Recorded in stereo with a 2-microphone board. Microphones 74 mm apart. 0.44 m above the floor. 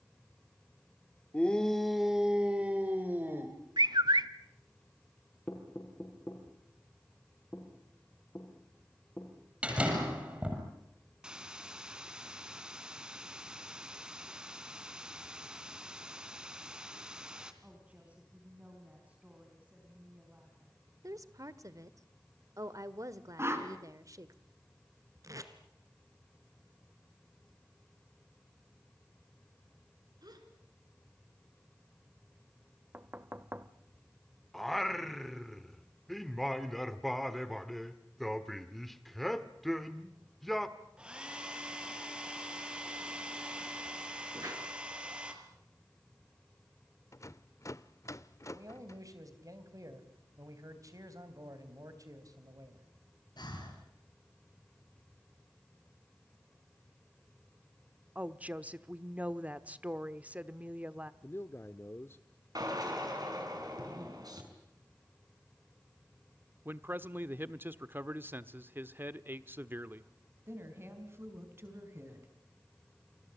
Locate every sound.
1.3 s a shout: 15° left (ahead or behind), 1.5 m; by 3.6 s 30° right (ahead or behind), 2.5 m
3.8 s a bird: 70° right (ahead or behind), 0.7 m
5.5 s knocking: 25° left (ahead or behind), 6 m
9.6 s a door slam: 15° right (ahead or behind), 7 m
11.2 s a hiss: 10° right (ahead or behind), 1.9 m
17.6 s a woman speaking: 15° right (ahead or behind), 4 m
21.0 s a woman speaking: 50° right (ahead or behind), 1.3 m
23.4 s a whoosh: 35° right (ahead or behind), 3 m
25.2 s tape being pulled: 50° right (ahead or behind), 2.0 m
30.2 s a gasp: 60° right (ahead or behind), 3.5 m
32.9 s knocking: 25° right (ahead or behind), 0.9 m
34.5 s singing: centre (ahead or behind), 1.4 m
41.0 s a hair dryer: 15° right (ahead or behind), 3.5 m
44.3 s a whoosh: 50° right (ahead or behind), 4.5 m
47.1 s a rattle: 45° left (ahead or behind), 0.7 m
48.5 s a man speaking: 50° right (ahead or behind), 3.5 m
53.4 s breathing: 75° left (ahead or behind), 5 m
58.1 s a woman speaking: 20° right (ahead or behind), 0.9 m
61.2 s a man speaking: 35° left (ahead or behind), 0.8 m
62.5 s a drill: 60° right (ahead or behind), 5.5 m
66.7 s a man speaking: 30° right (ahead or behind), 0.8 m
70.5 s a woman speaking: 35° right (ahead or behind), 4.5 m